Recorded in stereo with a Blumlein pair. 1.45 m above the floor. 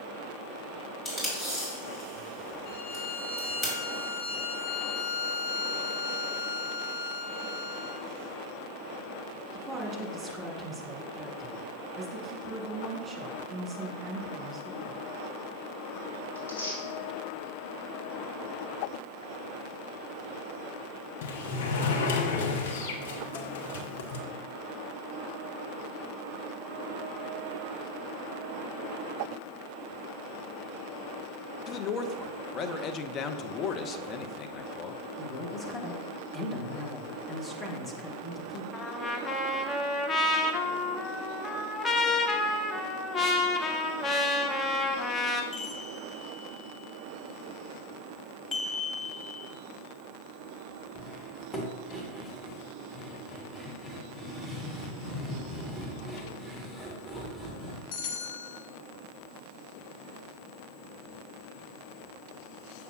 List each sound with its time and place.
1.1 s tape being pulled: 15° left, 3 m
2.6 s a violin: 35° left, 2 m
9.5 s a woman speaking: 20° right, 1.7 m
16.4 s tearing paper: 65° left, 2 m
21.2 s a sliding door: 60° left, 0.7 m
31.7 s a man speaking: 30° left, 0.6 m
35.2 s a man speaking: 15° left, 1.1 m
38.7 s a trumpet: 15° left, 0.8 m
45.5 s a chime: 15° left, 0.6 m
51.0 s cutlery clinking: 5° left, 1.6 m
57.9 s a bell: 50° left, 0.6 m